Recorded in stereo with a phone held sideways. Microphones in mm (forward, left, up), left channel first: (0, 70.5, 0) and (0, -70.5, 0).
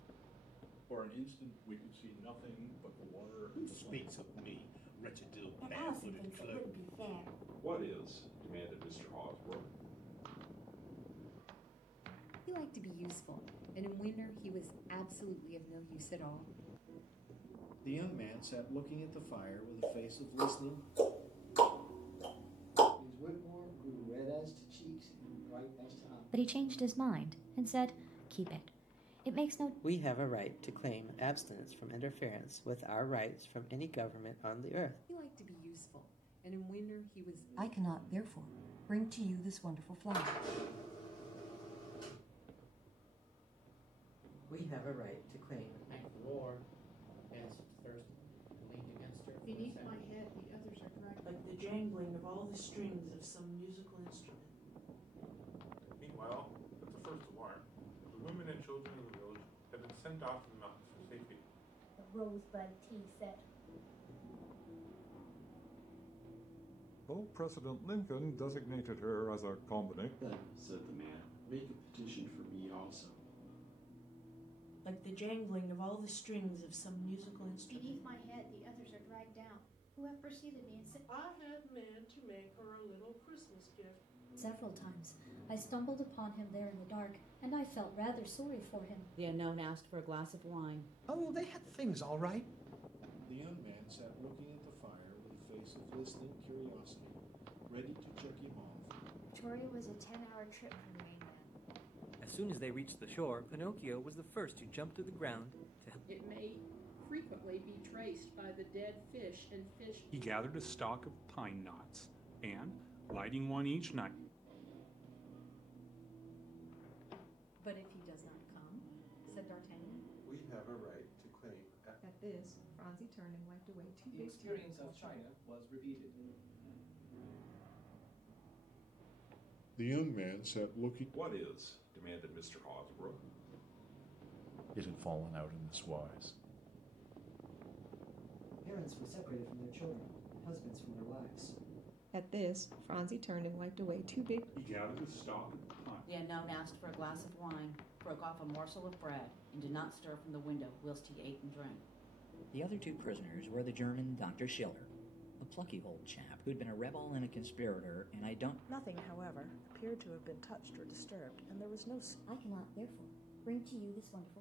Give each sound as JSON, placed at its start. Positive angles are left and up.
{"t": 0.9, "sound": "a man speaking", "side_deg": 70, "distance_m": 2.5}
{"t": 3.5, "sound": "a man speaking", "side_deg": 75, "distance_m": 1.0}
{"t": 5.6, "sound": "a woman speaking", "side_deg": 15, "distance_m": 6.0}
{"t": 7.6, "sound": "a man speaking", "side_deg": 5, "distance_m": 5.0}
{"t": 12.5, "sound": "a woman speaking", "side_deg": 70, "distance_m": 0.9}
{"t": 17.8, "sound": "a man speaking", "side_deg": 75, "distance_m": 1.5}
{"t": 19.8, "sound": "ticking", "side_deg": 50, "distance_m": 4.5}
{"t": 23.0, "sound": "a man speaking", "side_deg": -5, "distance_m": 4.0}
{"t": 26.3, "sound": "a woman speaking", "side_deg": -10, "distance_m": 0.6}
{"t": 29.8, "sound": "a man speaking", "side_deg": 50, "distance_m": 0.6}
{"t": 35.1, "sound": "a woman speaking", "side_deg": 70, "distance_m": 1.1}
{"t": 37.6, "sound": "a woman speaking", "side_deg": 0, "distance_m": 0.7}
{"t": 40.1, "sound": "a drill", "side_deg": 35, "distance_m": 4.0}
{"t": 44.5, "sound": "a man speaking", "side_deg": 20, "distance_m": 2.0}
{"t": 45.9, "sound": "a man speaking", "side_deg": 75, "distance_m": 1.6}
{"t": 49.5, "sound": "a woman speaking", "side_deg": 65, "distance_m": 1.4}
{"t": 51.2, "sound": "a woman speaking", "side_deg": -15, "distance_m": 4.0}
{"t": 56.0, "sound": "a man speaking", "side_deg": 10, "distance_m": 4.0}
{"t": 62.0, "sound": "a woman speaking", "side_deg": 25, "distance_m": 6.0}
{"t": 67.1, "sound": "a man speaking", "side_deg": 20, "distance_m": 0.6}
{"t": 70.2, "sound": "a man speaking", "side_deg": -15, "distance_m": 2.5}
{"t": 74.8, "sound": "a woman speaking", "side_deg": 55, "distance_m": 1.9}
{"t": 77.7, "sound": "a woman speaking", "side_deg": 10, "distance_m": 2.5}
{"t": 81.1, "sound": "a woman speaking", "side_deg": 35, "distance_m": 3.5}
{"t": 84.4, "sound": "a woman speaking", "side_deg": 75, "distance_m": 1.9}
{"t": 89.2, "sound": "a woman speaking", "side_deg": -45, "distance_m": 0.6}
{"t": 91.1, "sound": "a man speaking", "side_deg": 0, "distance_m": 1.0}
{"t": 93.3, "sound": "a man speaking", "side_deg": -40, "distance_m": 1.9}
{"t": 99.2, "sound": "a woman speaking", "side_deg": 20, "distance_m": 1.6}
{"t": 102.2, "sound": "a man speaking", "side_deg": 10, "distance_m": 0.5}
{"t": 106.1, "sound": "a woman speaking", "side_deg": -90, "distance_m": 2.0}
{"t": 110.1, "sound": "a man speaking", "side_deg": 5, "distance_m": 0.6}
{"t": 113.1, "sound": "a thud", "side_deg": -15, "distance_m": 1.8}
{"t": 117.6, "sound": "a woman speaking", "side_deg": 70, "distance_m": 1.8}
{"t": 120.2, "sound": "a man speaking", "side_deg": 25, "distance_m": 4.5}
{"t": 122.0, "sound": "a woman speaking", "side_deg": 0, "distance_m": 1.7}
{"t": 124.1, "sound": "a man speaking", "side_deg": 35, "distance_m": 5.5}
{"t": 129.8, "sound": "a man speaking", "side_deg": 80, "distance_m": 0.6}
{"t": 131.2, "sound": "a man speaking", "side_deg": 20, "distance_m": 2.0}
{"t": 134.8, "sound": "a man speaking", "side_deg": -10, "distance_m": 0.7}
{"t": 138.7, "sound": "a man speaking", "side_deg": 25, "distance_m": 6.0}
{"t": 142.1, "sound": "a woman speaking", "side_deg": -45, "distance_m": 0.7}
{"t": 144.6, "sound": "a man speaking", "side_deg": 65, "distance_m": 2.0}
{"t": 146.1, "sound": "a woman speaking", "side_deg": 30, "distance_m": 1.7}
{"t": 152.5, "sound": "a man speaking", "side_deg": 65, "distance_m": 0.6}
{"t": 158.7, "sound": "a woman speaking", "side_deg": 20, "distance_m": 0.6}
{"t": 162.3, "sound": "a woman speaking", "side_deg": 35, "distance_m": 0.8}